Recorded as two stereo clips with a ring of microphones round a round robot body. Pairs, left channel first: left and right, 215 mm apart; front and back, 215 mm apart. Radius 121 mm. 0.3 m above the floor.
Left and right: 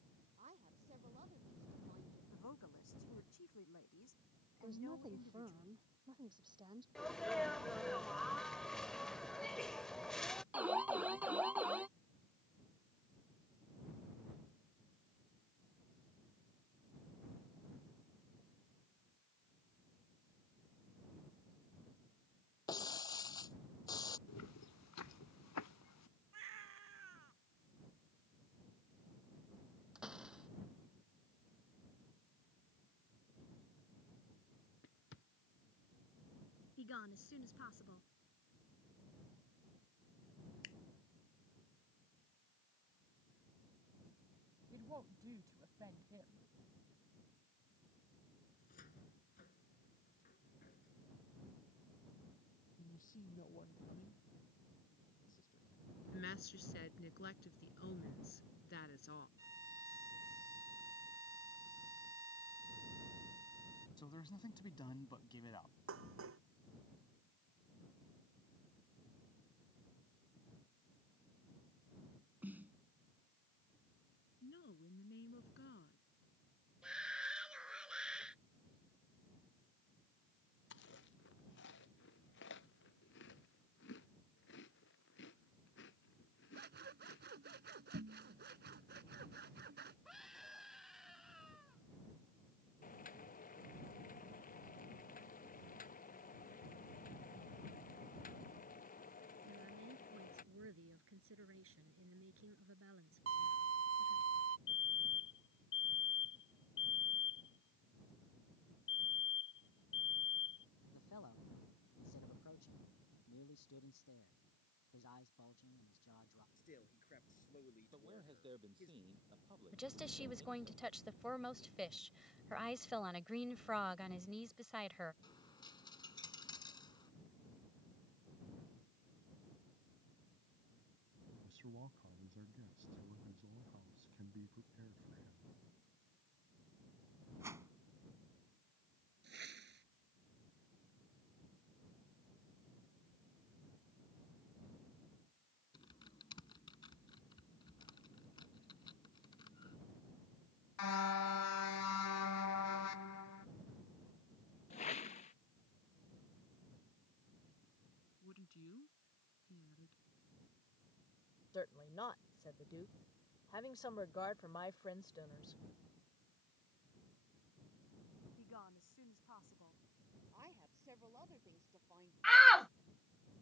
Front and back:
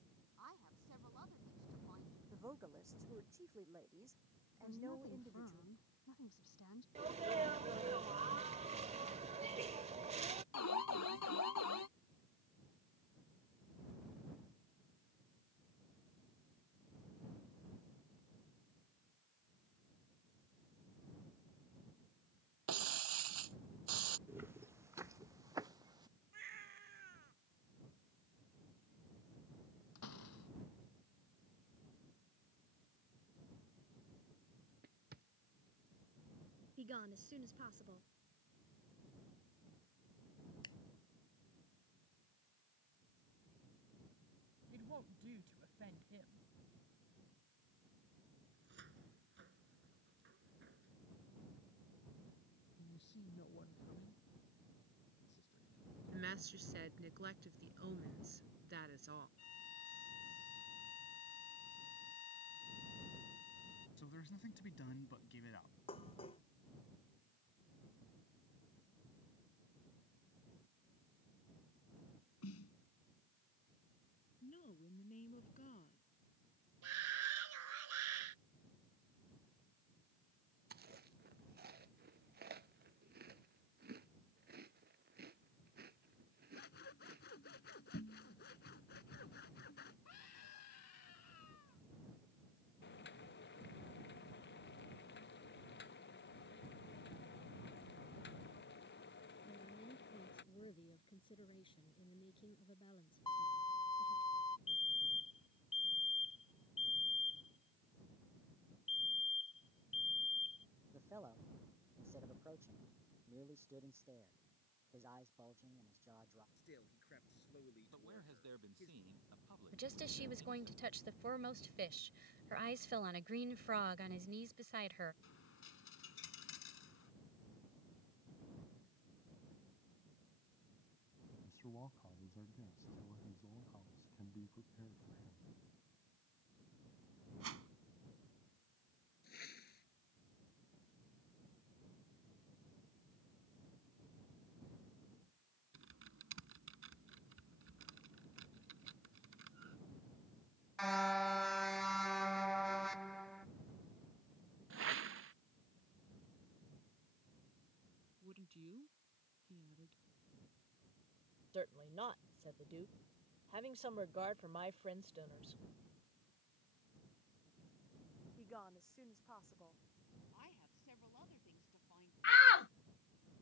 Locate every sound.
0.4 s a woman speaking: 155° right
2.3 s a woman speaking: 105° left
4.6 s a woman speaking: 20° right
7.0 s a sneeze: 175° left
10.5 s an alarm: 5° right
22.7 s breaking glass: 165° left
24.3 s footsteps: 100° left; by 26.1 s 110° left
26.3 s a baby crying: 125° right
29.9 s a door slam: 5° right
34.8 s a crack: 135° left
36.8 s a woman speaking: 125° left
40.6 s scissors: 70° left
44.7 s a woman speaking: 165° right
48.5 s a cupboard door: 145° left
52.8 s a man speaking: 35° left
56.1 s a woman speaking: 140° left
59.4 s a violin: 15° right
64.0 s a man speaking: 20° left
65.9 s dishes clattering: 70° right
72.4 s a snare drum: 10° right
74.4 s a woman speaking: 55° left
76.8 s a shout: 175° right
80.7 s chewing: 135° left
86.5 s scissors: 50° right
90.0 s a scream: straight ahead
92.8 s boiling: 40° left
99.4 s a woman speaking: 70° right
103.3 s a violin: 70° right
104.7 s a fire alarm: 60° left
110.9 s a man speaking: 100° left
116.6 s a man speaking: 40° left
117.9 s a man speaking: 160° right
119.7 s a woman speaking: 175° right
125.2 s a dropped coin: 20° left
131.4 s a man speaking: 75° right
137.4 s a whoosh: 170° right
139.2 s a whoosh: 50° right
145.7 s typing on a keyboard: 160° left
150.8 s a car horn: 90° left
154.7 s a whoosh: 155° left
158.2 s a woman speaking: 120° left
161.5 s a woman speaking: 145° left
168.4 s a woman speaking: 90° left
170.3 s a woman speaking: 15° right
172.2 s a shout: straight ahead